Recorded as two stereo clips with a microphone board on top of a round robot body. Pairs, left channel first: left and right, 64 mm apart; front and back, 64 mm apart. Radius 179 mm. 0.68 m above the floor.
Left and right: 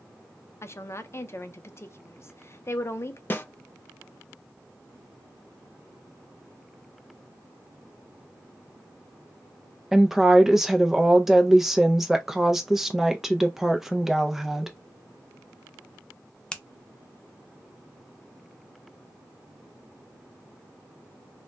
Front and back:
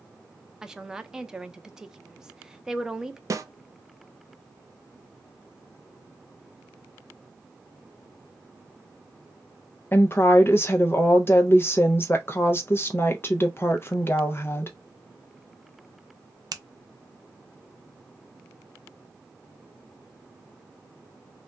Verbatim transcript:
I shall not enter into particulars. They would only be And pride is head of all deadly sins that caused this knight to depart from Galahad.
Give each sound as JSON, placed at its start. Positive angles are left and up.
{"t": 0.6, "sound": "a woman speaking", "azimuth_deg": 105, "distance_m": 0.7}
{"t": 3.3, "sound": "a snare drum", "azimuth_deg": 150, "distance_m": 0.6}
{"t": 9.9, "sound": "a woman speaking", "azimuth_deg": -10, "distance_m": 0.6}
{"t": 16.5, "sound": "a finger snap", "azimuth_deg": 165, "distance_m": 0.5}